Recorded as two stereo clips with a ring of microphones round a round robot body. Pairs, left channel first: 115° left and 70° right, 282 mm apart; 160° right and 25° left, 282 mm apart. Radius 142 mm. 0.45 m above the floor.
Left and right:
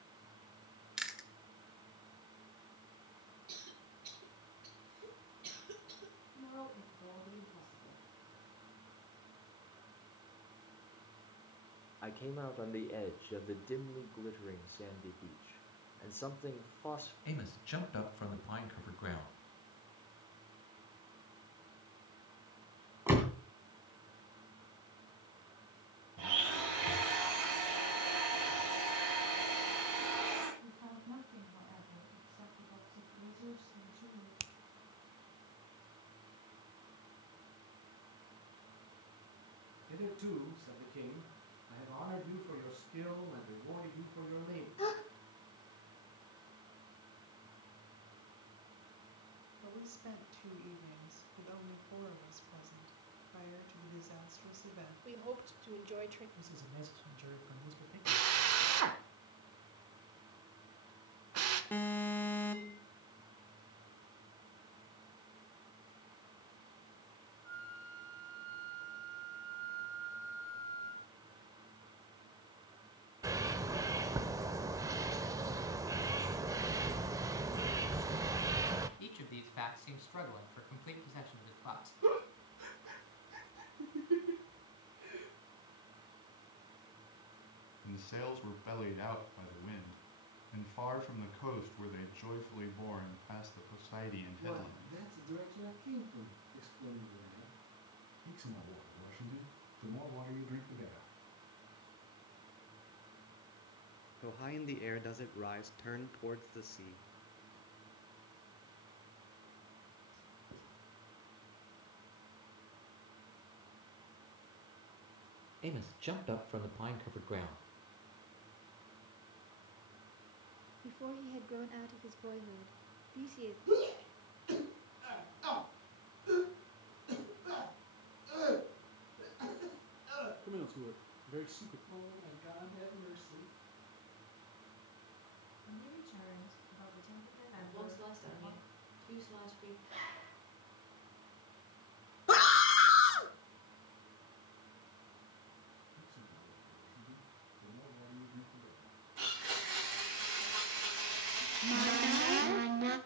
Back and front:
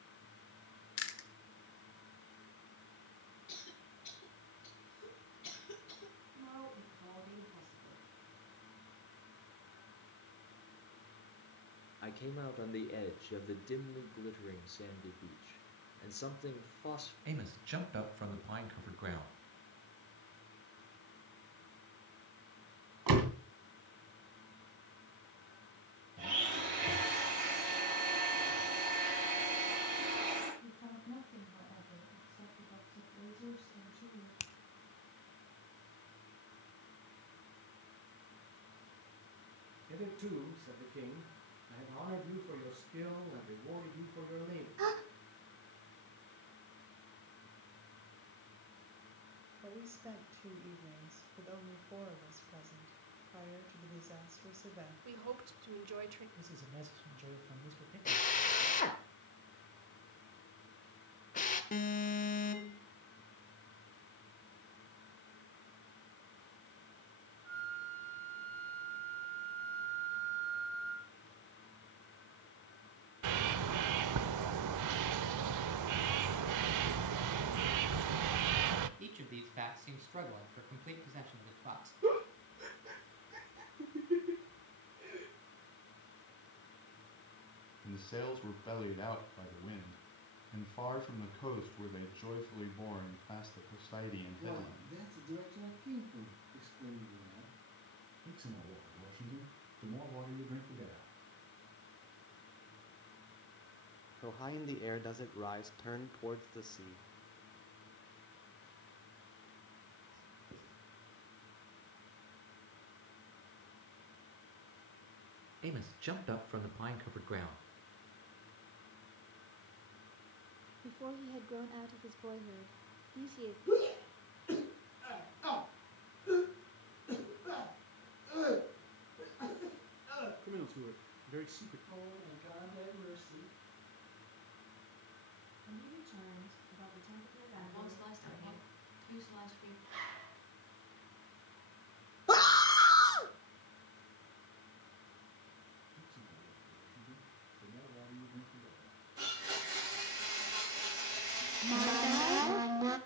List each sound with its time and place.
1.0 s chewing: 155° right, 1.3 m
3.5 s a cough: 110° right, 8 m
6.3 s a woman speaking: 35° left, 5.5 m
12.0 s a man speaking: 170° right, 1.3 m
17.2 s a man speaking: 70° left, 2.5 m
23.1 s a door slam: 15° left, 2.5 m
26.2 s a blender: 40° right, 8.5 m
30.6 s a woman speaking: 90° right, 3.5 m
34.4 s a finger snap: 115° right, 0.5 m
39.9 s a man speaking: 35° right, 7 m
44.8 s a gasp: 45° left, 1.4 m
49.6 s a woman speaking: 60° right, 2.5 m
55.0 s a woman speaking: 5° right, 1.6 m
56.4 s a man speaking: 40° right, 2.0 m
58.0 s a drill: 95° right, 1.3 m
61.7 s an alarm: 170° right, 1.0 m
67.5 s a flute: 20° right, 4 m
73.2 s a bird: 10° left, 0.8 m
79.0 s a man speaking: 85° left, 3 m
82.0 s a giggle: 45° right, 8.5 m
87.8 s a man speaking: 130° left, 3 m
94.4 s a man speaking: 45° right, 9 m
98.2 s a man speaking: 50° right, 4.5 m
104.2 s a man speaking: 135° left, 1.0 m
110.1 s writing: 40° right, 2 m
115.6 s a man speaking: 5° right, 1.3 m
120.8 s a woman speaking: 35° right, 1.0 m
123.7 s a shout: 75° right, 6.5 m
130.4 s a man speaking: 5° right, 1.4 m
131.9 s a woman speaking: 10° right, 5.5 m
135.7 s a woman speaking: 90° left, 3.5 m
137.6 s a woman speaking: 140° right, 5.5 m
139.8 s a zipper: straight ahead, 5 m
142.3 s a scream: 130° left, 1.5 m
146.0 s a man speaking: 65° right, 7 m
149.2 s a blender: 55° right, 8.5 m
151.4 s a cupboard door: 50° right, 1.2 m